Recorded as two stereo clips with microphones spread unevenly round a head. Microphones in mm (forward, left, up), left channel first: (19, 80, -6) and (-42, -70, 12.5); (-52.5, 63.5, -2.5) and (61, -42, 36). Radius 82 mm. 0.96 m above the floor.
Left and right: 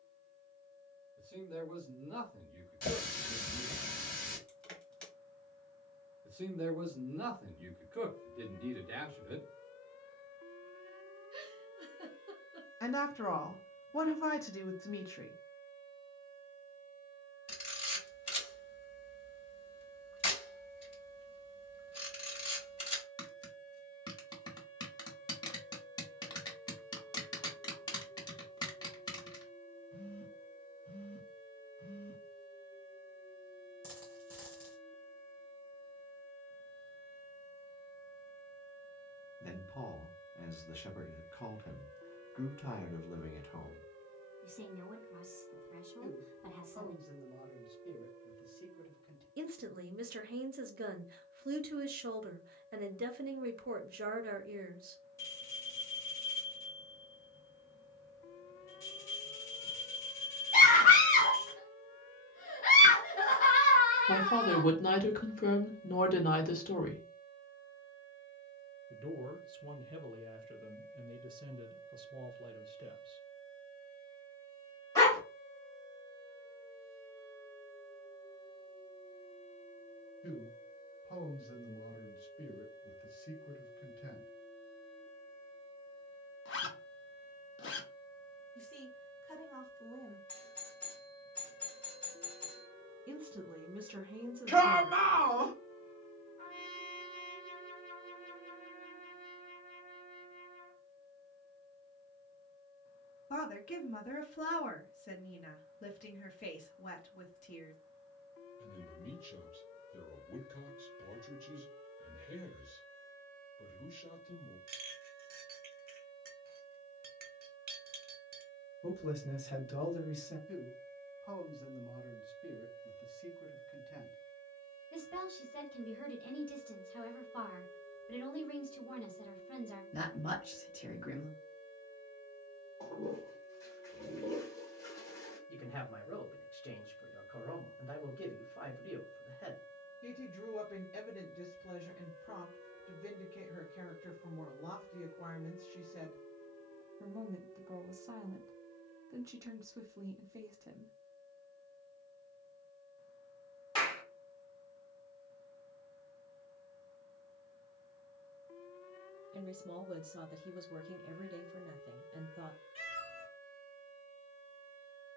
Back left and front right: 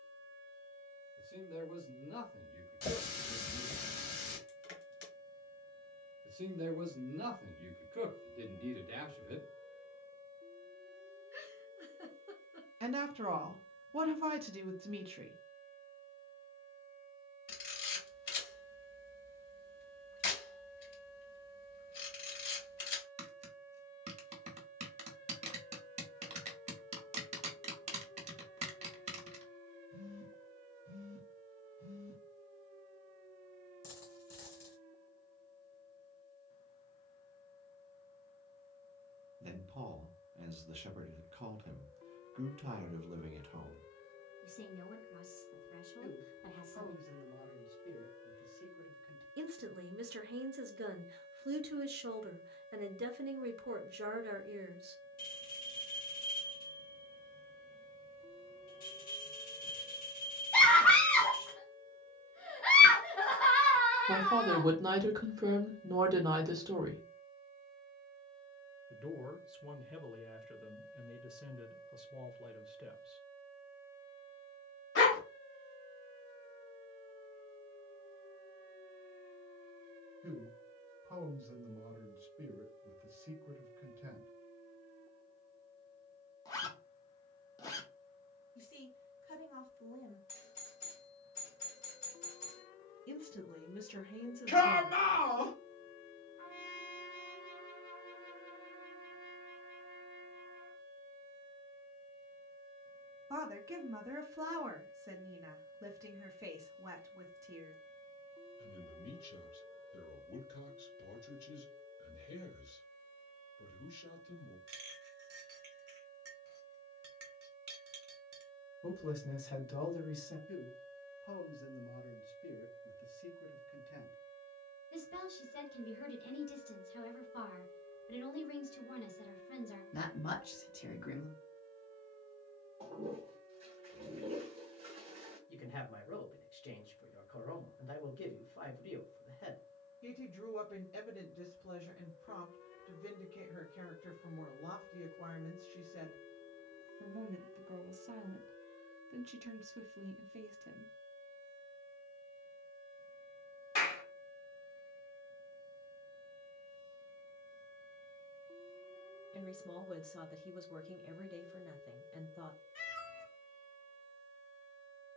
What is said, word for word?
It seemed there was nothing you could cook that didn't need it. It seemed there was nothing you could cook that didn't need a dash of it. And after all, what have I to do with Dmitri? Then Paul, as the shepherd had called him, grew tired of living at home. You say no one crosses the threshold, but has some... in the modern spirit with the secret of cont- Instantly, Mister Haynes's gun flew to his shoulder, and a deafening report jarred our ears. My father would neither confirm nor deny the story. The door swung heavily after them, and they descended a small flight of steps. Two, poems in the modern spirit with the secret of content. You see, cutting off the limb. Instantly, Mister Haynes's Come on! Father, give Mother a flower, said Nina, lifting her face wet with tears. And in the meat shops, there are woodcocks, partridges, and hares. But who shot them more? Hopelessness had dulled the reception. Poems in the modern spirit with the secret of content. This bell, she said, can be heard at any distance, however far, but it only rings to warn us that our friends are... Not much, said Terry grimly. You can have my robe in exchange for your koromo, and I will give you five ryo for the head. Kitty drew up in evident displeasure and prompt to vindicate her character for more lofty acquirements, she said... For a moment, the girl was silent. Then she turned swiftly and faced him. Henry Smallwood saw that he was working every day for nothing and thought,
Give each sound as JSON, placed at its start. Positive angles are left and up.
{"t": 1.2, "sound": "a man speaking", "azimuth_deg": 145, "distance_m": 1.7}
{"t": 2.8, "sound": "a running tap", "azimuth_deg": 105, "distance_m": 1.7}
{"t": 4.5, "sound": "crushing", "azimuth_deg": 155, "distance_m": 1.8}
{"t": 6.2, "sound": "a man speaking", "azimuth_deg": -30, "distance_m": 0.9}
{"t": 11.3, "sound": "a giggle", "azimuth_deg": -85, "distance_m": 0.7}
{"t": 12.8, "sound": "a woman speaking", "azimuth_deg": 10, "distance_m": 0.6}
{"t": 17.5, "sound": "a camera shutter", "azimuth_deg": 125, "distance_m": 2.5}
{"t": 23.2, "sound": "tapping", "azimuth_deg": 0, "distance_m": 0.9}
{"t": 29.9, "sound": "a phone buzzing", "azimuth_deg": 145, "distance_m": 2.0}
{"t": 33.8, "sound": "a dropped coin", "azimuth_deg": 155, "distance_m": 2.5}
{"t": 39.4, "sound": "a man speaking", "azimuth_deg": 5, "distance_m": 0.8}
{"t": 44.4, "sound": "a woman speaking", "azimuth_deg": 150, "distance_m": 2.5}
{"t": 46.0, "sound": "a man speaking", "azimuth_deg": 125, "distance_m": 2.5}
{"t": 49.4, "sound": "a woman speaking", "azimuth_deg": -75, "distance_m": 0.6}
{"t": 55.2, "sound": "a bell", "azimuth_deg": 135, "distance_m": 1.8}
{"t": 60.5, "sound": "a scream", "azimuth_deg": 65, "distance_m": 0.9}
{"t": 64.1, "sound": "a woman speaking", "azimuth_deg": 25, "distance_m": 1.0}
{"t": 68.9, "sound": "a man speaking", "azimuth_deg": -155, "distance_m": 0.8}
{"t": 75.0, "sound": "a dog barking", "azimuth_deg": 140, "distance_m": 1.9}
{"t": 80.2, "sound": "a man speaking", "azimuth_deg": 35, "distance_m": 1.2}
{"t": 86.5, "sound": "a zipper", "azimuth_deg": 65, "distance_m": 0.9}
{"t": 88.5, "sound": "a woman speaking", "azimuth_deg": 150, "distance_m": 2.5}
{"t": 90.3, "sound": "a doorbell", "azimuth_deg": 145, "distance_m": 1.7}
{"t": 93.1, "sound": "a woman speaking", "azimuth_deg": 165, "distance_m": 1.3}
{"t": 94.5, "sound": "a shout", "azimuth_deg": 140, "distance_m": 2.5}
{"t": 96.4, "sound": "a trumpet", "azimuth_deg": 110, "distance_m": 2.0}
{"t": 103.3, "sound": "a woman speaking", "azimuth_deg": 35, "distance_m": 0.8}
{"t": 108.6, "sound": "a man speaking", "azimuth_deg": 135, "distance_m": 2.5}
{"t": 114.7, "sound": "a clink", "azimuth_deg": -75, "distance_m": 0.8}
{"t": 118.8, "sound": "a man speaking", "azimuth_deg": 115, "distance_m": 1.9}
{"t": 120.5, "sound": "a man speaking", "azimuth_deg": 160, "distance_m": 1.6}
{"t": 124.9, "sound": "a woman speaking", "azimuth_deg": 150, "distance_m": 1.6}
{"t": 129.9, "sound": "a woman speaking", "azimuth_deg": 115, "distance_m": 2.5}
{"t": 132.8, "sound": "a toilet flushing", "azimuth_deg": -5, "distance_m": 0.9}
{"t": 135.5, "sound": "a man speaking", "azimuth_deg": 145, "distance_m": 1.5}
{"t": 140.0, "sound": "a woman speaking", "azimuth_deg": 120, "distance_m": 1.4}
{"t": 147.0, "sound": "a woman speaking", "azimuth_deg": -50, "distance_m": 0.6}
{"t": 153.8, "sound": "a clap", "azimuth_deg": 130, "distance_m": 2.0}
{"t": 159.3, "sound": "a woman speaking", "azimuth_deg": -165, "distance_m": 0.8}
{"t": 162.8, "sound": "a cat meowing", "azimuth_deg": 125, "distance_m": 2.5}